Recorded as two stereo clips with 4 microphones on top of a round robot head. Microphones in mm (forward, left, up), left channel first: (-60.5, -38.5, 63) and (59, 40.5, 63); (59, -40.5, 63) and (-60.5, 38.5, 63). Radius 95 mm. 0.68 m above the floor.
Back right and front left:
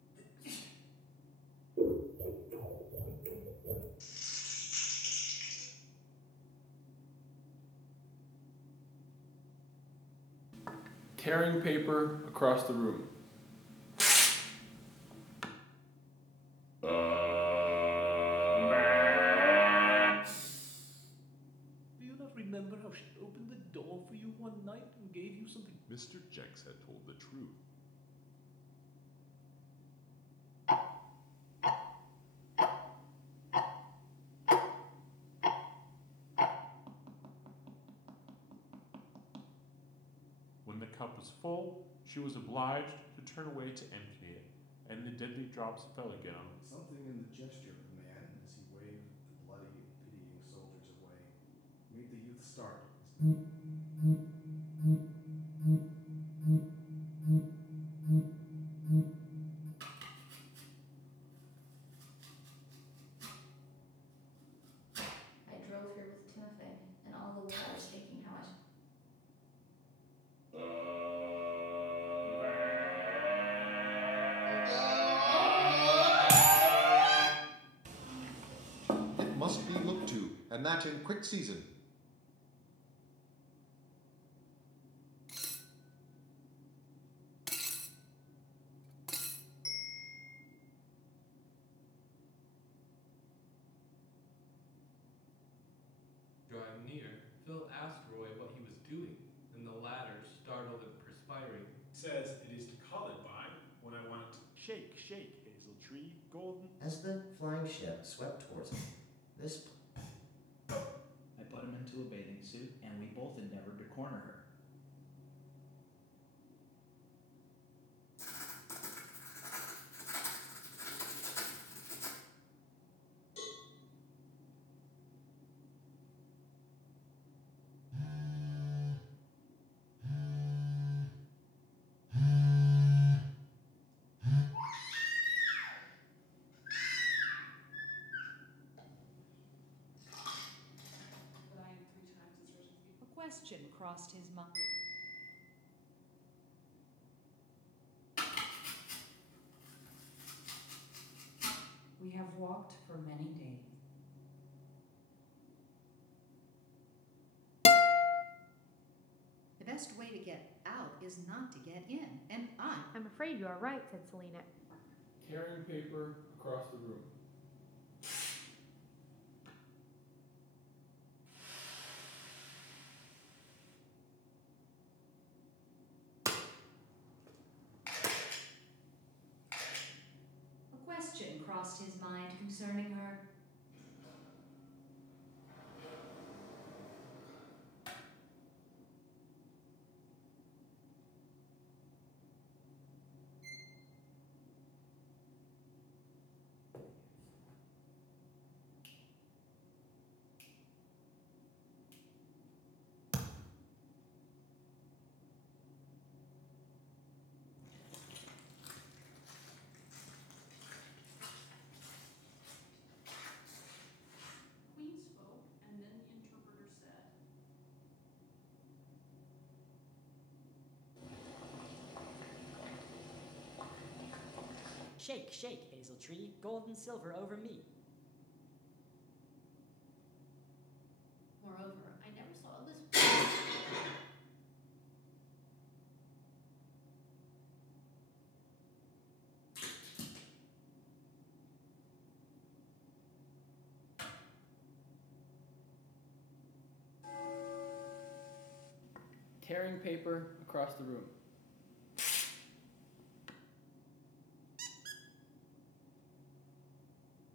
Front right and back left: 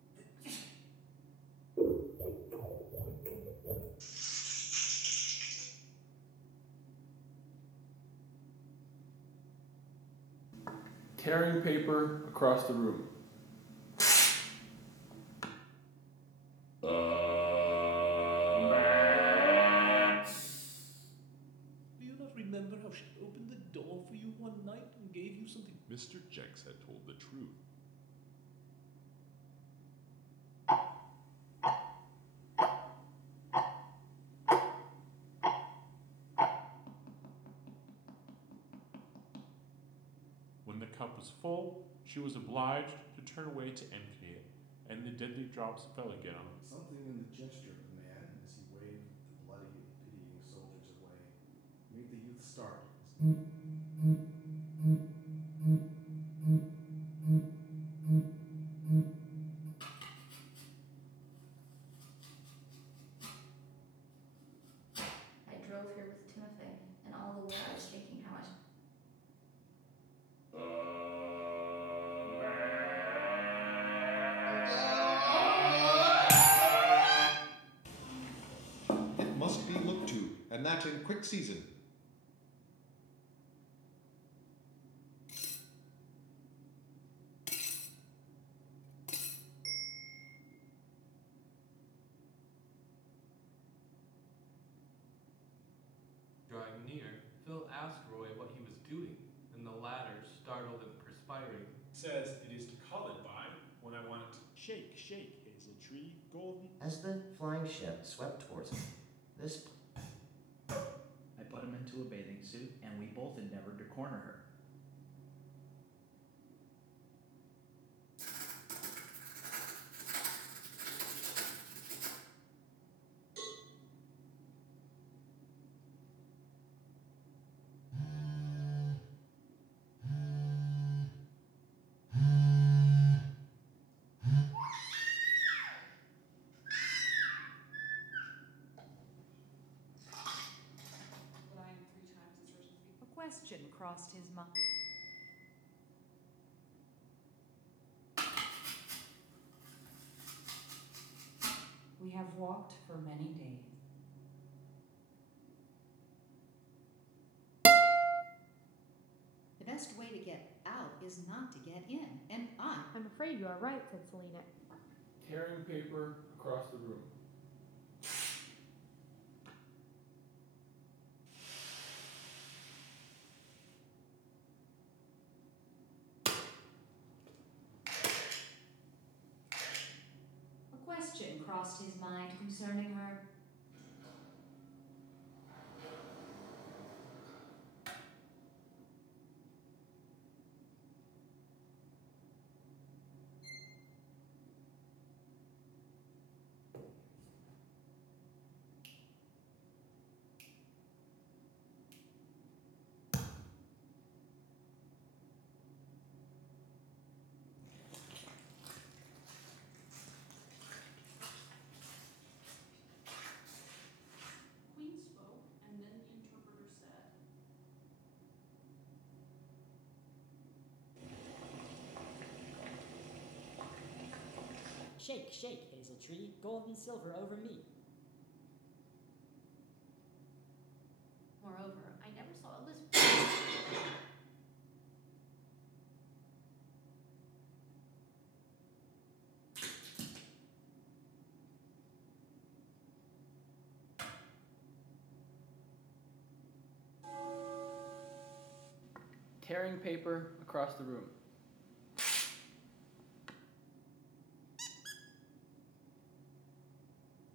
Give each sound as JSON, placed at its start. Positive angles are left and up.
{"t": 0.1, "sound": "a sneeze", "azimuth_deg": -170, "distance_m": 4.0}
{"t": 1.8, "sound": "scissors", "azimuth_deg": 65, "distance_m": 1.1}
{"t": 4.0, "sound": "crumpling", "azimuth_deg": -165, "distance_m": 4.0}
{"t": 10.5, "sound": "tearing paper", "azimuth_deg": -55, "distance_m": 1.1}
{"t": 16.8, "sound": "a scream", "azimuth_deg": -70, "distance_m": 1.3}
{"t": 20.2, "sound": "laughter", "azimuth_deg": -10, "distance_m": 1.1}
{"t": 22.0, "sound": "a man speaking", "azimuth_deg": 110, "distance_m": 1.2}
{"t": 25.9, "sound": "a man speaking", "azimuth_deg": 170, "distance_m": 0.6}
{"t": 30.7, "sound": "ticking", "azimuth_deg": -110, "distance_m": 0.5}
{"t": 36.9, "sound": "tapping", "azimuth_deg": -15, "distance_m": 0.9}
{"t": 40.7, "sound": "a man speaking", "azimuth_deg": 175, "distance_m": 1.1}
{"t": 46.6, "sound": "a man speaking", "azimuth_deg": -175, "distance_m": 1.4}
{"t": 53.2, "sound": "an alarm", "azimuth_deg": -160, "distance_m": 5.0}
{"t": 59.8, "sound": "chopping", "azimuth_deg": 25, "distance_m": 2.5}
{"t": 65.5, "sound": "a woman speaking", "azimuth_deg": -170, "distance_m": 4.5}
{"t": 67.5, "sound": "whispering", "azimuth_deg": 15, "distance_m": 1.9}
{"t": 70.5, "sound": "a scream", "azimuth_deg": 70, "distance_m": 1.9}
{"t": 76.3, "sound": "a dropped coin", "azimuth_deg": 55, "distance_m": 3.0}
{"t": 77.8, "sound": "knocking", "azimuth_deg": 0, "distance_m": 1.0}
{"t": 79.2, "sound": "a man speaking", "azimuth_deg": -20, "distance_m": 1.0}
{"t": 85.3, "sound": "dishes clattering", "azimuth_deg": -55, "distance_m": 0.5}
{"t": 89.7, "sound": "a bell", "azimuth_deg": 150, "distance_m": 1.3}
{"t": 96.5, "sound": "a man speaking", "azimuth_deg": -135, "distance_m": 2.5}
{"t": 101.9, "sound": "a man speaking", "azimuth_deg": -170, "distance_m": 3.5}
{"t": 104.6, "sound": "a man speaking", "azimuth_deg": -45, "distance_m": 0.9}
{"t": 106.8, "sound": "a man speaking", "azimuth_deg": -130, "distance_m": 2.5}
{"t": 108.7, "sound": "a pop", "azimuth_deg": -165, "distance_m": 4.0}
{"t": 111.4, "sound": "a man speaking", "azimuth_deg": -135, "distance_m": 1.0}
{"t": 118.2, "sound": "writing", "azimuth_deg": 140, "distance_m": 1.4}
{"t": 123.4, "sound": "a cowbell", "azimuth_deg": 165, "distance_m": 4.5}
{"t": 127.9, "sound": "a phone buzzing", "azimuth_deg": 75, "distance_m": 3.0}
{"t": 134.5, "sound": "a baby crying", "azimuth_deg": -175, "distance_m": 2.0}
{"t": 138.8, "sound": "a dropped coin", "azimuth_deg": -175, "distance_m": 4.5}
{"t": 141.5, "sound": "a woman speaking", "azimuth_deg": -170, "distance_m": 5.0}
{"t": 143.0, "sound": "a woman speaking", "azimuth_deg": 35, "distance_m": 0.9}
{"t": 144.6, "sound": "a bell", "azimuth_deg": 20, "distance_m": 3.0}
{"t": 148.2, "sound": "chopping", "azimuth_deg": -145, "distance_m": 2.0}
{"t": 152.0, "sound": "a woman speaking", "azimuth_deg": -165, "distance_m": 2.5}
{"t": 157.7, "sound": "a guitar", "azimuth_deg": -140, "distance_m": 0.5}
{"t": 159.6, "sound": "a woman speaking", "azimuth_deg": 10, "distance_m": 1.1}
{"t": 162.9, "sound": "a woman speaking", "azimuth_deg": -65, "distance_m": 0.5}
{"t": 164.6, "sound": "tearing paper", "azimuth_deg": 180, "distance_m": 3.5}
{"t": 171.3, "sound": "a splash", "azimuth_deg": 110, "distance_m": 2.0}
{"t": 176.2, "sound": "hammering", "azimuth_deg": 100, "distance_m": 1.3}
{"t": 177.9, "sound": "a camera shutter", "azimuth_deg": 135, "distance_m": 3.0}
{"t": 180.7, "sound": "a woman speaking", "azimuth_deg": 25, "distance_m": 2.5}
{"t": 183.7, "sound": "a sliding door", "azimuth_deg": 175, "distance_m": 3.0}
{"t": 187.9, "sound": "a clap", "azimuth_deg": 155, "distance_m": 3.0}
{"t": 193.4, "sound": "a violin", "azimuth_deg": 30, "distance_m": 1.8}
{"t": 196.7, "sound": "a finger snap", "azimuth_deg": 140, "distance_m": 1.9}
{"t": 203.1, "sound": "a thud", "azimuth_deg": -5, "distance_m": 0.8}
{"t": 207.6, "sound": "footsteps", "azimuth_deg": -80, "distance_m": 0.7}
{"t": 214.6, "sound": "a woman speaking", "azimuth_deg": -160, "distance_m": 2.5}
{"t": 221.0, "sound": "boiling", "azimuth_deg": 160, "distance_m": 1.2}
{"t": 225.0, "sound": "a man speaking", "azimuth_deg": -55, "distance_m": 0.9}
{"t": 231.4, "sound": "a woman speaking", "azimuth_deg": -115, "distance_m": 1.8}
{"t": 232.9, "sound": "breaking glass", "azimuth_deg": -165, "distance_m": 4.5}
{"t": 239.6, "sound": "a crack", "azimuth_deg": -170, "distance_m": 5.0}
{"t": 244.0, "sound": "a clap", "azimuth_deg": -175, "distance_m": 4.5}
{"t": 247.0, "sound": "a bell", "azimuth_deg": -165, "distance_m": 0.7}
{"t": 248.8, "sound": "tearing paper", "azimuth_deg": -120, "distance_m": 0.7}
{"t": 254.6, "sound": "a squeak", "azimuth_deg": 55, "distance_m": 0.7}